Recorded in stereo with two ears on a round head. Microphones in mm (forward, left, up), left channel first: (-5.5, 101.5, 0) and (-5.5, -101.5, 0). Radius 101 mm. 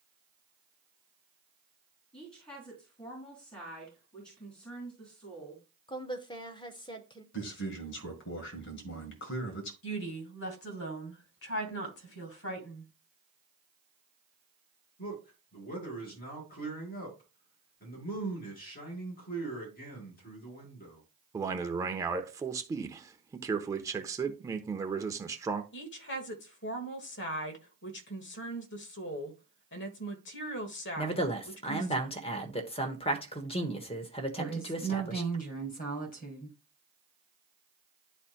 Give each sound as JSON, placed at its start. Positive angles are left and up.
{"t": 2.1, "sound": "a woman speaking", "side_deg": 25, "distance_m": 3.0}
{"t": 5.9, "sound": "a woman speaking", "side_deg": 20, "distance_m": 0.8}
{"t": 7.3, "sound": "a man speaking", "side_deg": 55, "distance_m": 2.0}
{"t": 9.8, "sound": "a woman speaking", "side_deg": 65, "distance_m": 2.5}
{"t": 15.0, "sound": "a man speaking", "side_deg": 45, "distance_m": 5.5}
{"t": 21.3, "sound": "a man speaking", "side_deg": -15, "distance_m": 0.7}
{"t": 25.7, "sound": "a woman speaking", "side_deg": 55, "distance_m": 1.4}
{"t": 31.0, "sound": "a man speaking", "side_deg": 25, "distance_m": 1.1}
{"t": 34.4, "sound": "a woman speaking", "side_deg": 40, "distance_m": 3.0}